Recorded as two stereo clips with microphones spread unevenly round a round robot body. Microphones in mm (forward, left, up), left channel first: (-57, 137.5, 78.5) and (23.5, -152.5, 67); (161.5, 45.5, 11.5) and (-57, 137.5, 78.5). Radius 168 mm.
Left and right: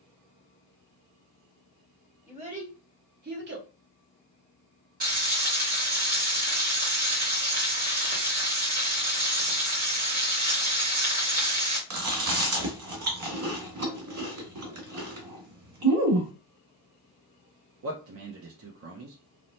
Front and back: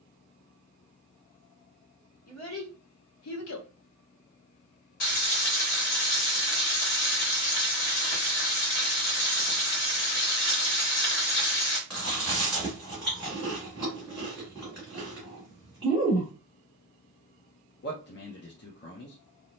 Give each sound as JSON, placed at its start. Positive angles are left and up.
{"t": 2.3, "sound": "a child speaking", "azimuth_deg": -5, "distance_m": 1.8}
{"t": 5.0, "sound": "frying", "azimuth_deg": -10, "distance_m": 1.8}
{"t": 11.9, "sound": "chewing", "azimuth_deg": -115, "distance_m": 1.4}
{"t": 17.8, "sound": "a man speaking", "azimuth_deg": -40, "distance_m": 0.6}